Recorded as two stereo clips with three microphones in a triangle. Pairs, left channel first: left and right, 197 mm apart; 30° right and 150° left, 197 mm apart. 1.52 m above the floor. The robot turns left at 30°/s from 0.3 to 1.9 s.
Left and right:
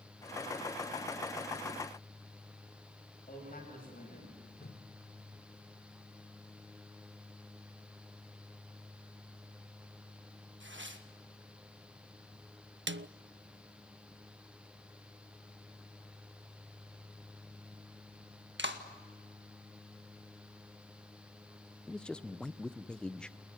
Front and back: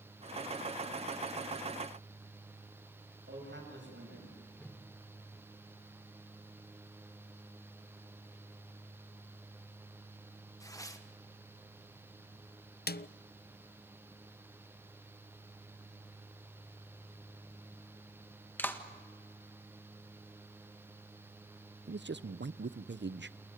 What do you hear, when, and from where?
3.3 s a man speaking: 135° left, 8 m
4.6 s a whoosh: 55° left, 2.5 m
10.6 s tearing paper: 105° right, 1.5 m
12.9 s a snare drum: 70° right, 0.5 m
18.6 s a clap: 110° right, 1.7 m
21.9 s a man speaking: 175° left, 0.7 m